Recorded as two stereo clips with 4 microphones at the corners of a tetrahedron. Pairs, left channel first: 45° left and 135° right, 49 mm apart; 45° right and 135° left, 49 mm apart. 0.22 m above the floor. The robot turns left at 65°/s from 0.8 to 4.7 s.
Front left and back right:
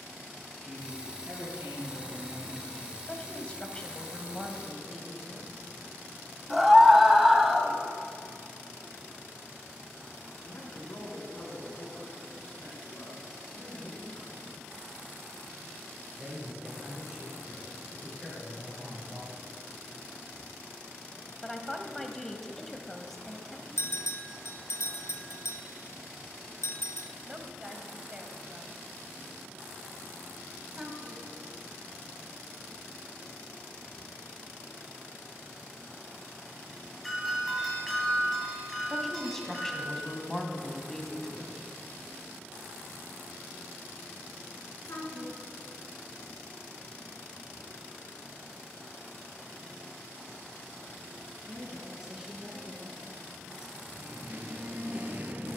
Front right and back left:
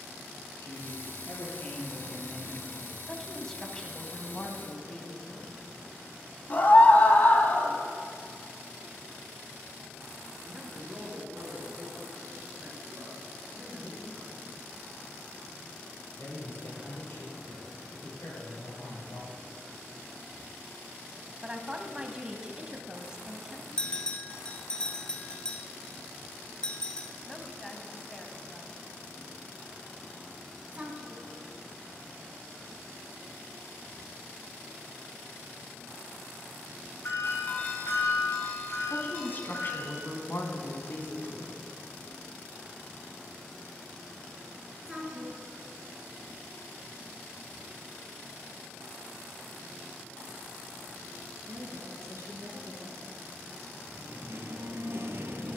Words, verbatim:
Never change such an instruction was remarkably easy. But I thought it my duty to interpose and attempt. No, that is fair. Thank you. Such an instruction was remarkably pleasing to me. Thank you.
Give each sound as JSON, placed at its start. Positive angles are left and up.
{"t": 0.6, "sound": "a man speaking", "azimuth_deg": -45, "distance_m": 3.5}
{"t": 3.1, "sound": "a woman speaking", "azimuth_deg": 50, "distance_m": 1.3}
{"t": 6.5, "sound": "a scream", "azimuth_deg": -50, "distance_m": 1.2}
{"t": 10.4, "sound": "a man speaking", "azimuth_deg": 70, "distance_m": 3.0}
{"t": 16.2, "sound": "a man speaking", "azimuth_deg": -50, "distance_m": 4.5}
{"t": 21.4, "sound": "a woman speaking", "azimuth_deg": 115, "distance_m": 1.0}
{"t": 23.8, "sound": "a bell", "azimuth_deg": 30, "distance_m": 1.1}
{"t": 27.3, "sound": "a woman speaking", "azimuth_deg": -110, "distance_m": 1.1}
{"t": 30.7, "sound": "a woman speaking", "azimuth_deg": 160, "distance_m": 1.7}
{"t": 37.0, "sound": "a doorbell", "azimuth_deg": -45, "distance_m": 3.0}
{"t": 38.9, "sound": "a woman speaking", "azimuth_deg": -35, "distance_m": 1.3}
{"t": 44.9, "sound": "a woman speaking", "azimuth_deg": 60, "distance_m": 3.5}
{"t": 51.5, "sound": "a woman speaking", "azimuth_deg": 145, "distance_m": 2.5}
{"t": 53.9, "sound": "singing", "azimuth_deg": 170, "distance_m": 0.8}